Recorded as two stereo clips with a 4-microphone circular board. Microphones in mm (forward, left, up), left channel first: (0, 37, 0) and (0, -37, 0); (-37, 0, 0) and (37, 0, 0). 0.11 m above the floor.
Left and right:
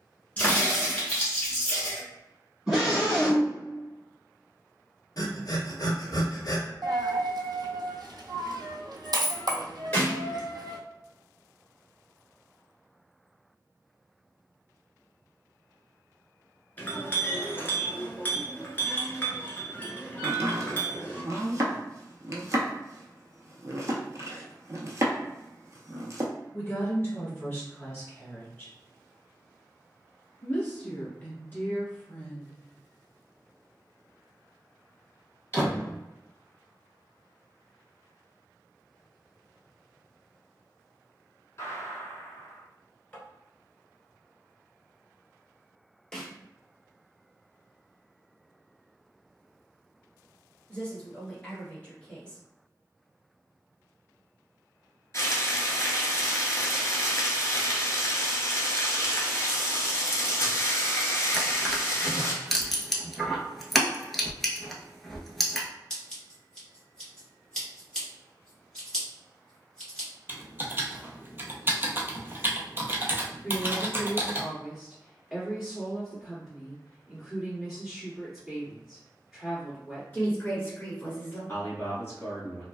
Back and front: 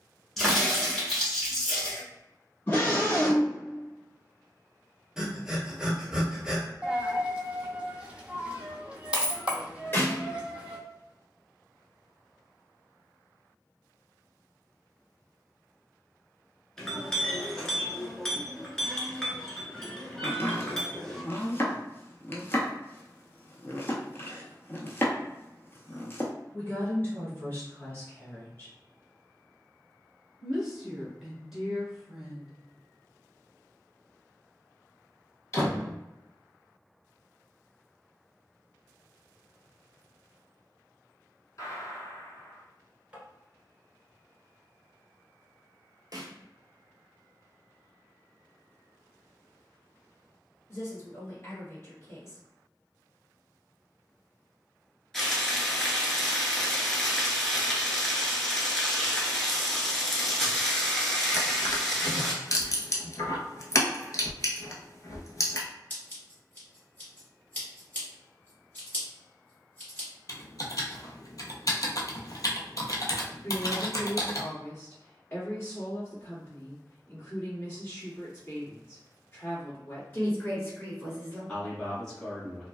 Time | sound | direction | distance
0.4 | a crack | 105° left | 1.4 m
2.7 | a scream | 165° right | 1.2 m
5.2 | breathing | 80° left | 0.7 m
6.8 | a dropped coin | 75° right | 0.6 m
9.9 | a snare drum | 145° left | 1.8 m
16.8 | a clink | 105° left | 0.7 m
20.2 | chopping | 125° right | 0.6 m
26.5 | a woman speaking | 130° left | 1.8 m
30.4 | a woman speaking | 75° left | 1.2 m
35.5 | a door slam | 140° left | 1.7 m
41.6 | a gunshot | 140° left | 0.7 m
43.1 | tapping | 50° left | 1.1 m
46.1 | a snare drum | 10° left | 0.6 m
50.7 | a woman speaking | 160° left | 1.6 m
55.1 | frying | 100° left | 0.6 m
61.3 | crushing | straight behind | 0.6 m
65.9 | scissors | 160° left | 1.6 m
70.3 | typing on a keyboard | 150° right | 0.5 m
73.4 | a woman speaking | straight behind | 1.7 m
80.1 | a woman speaking | 140° left | 1.5 m
81.5 | a man speaking | 110° left | 1.6 m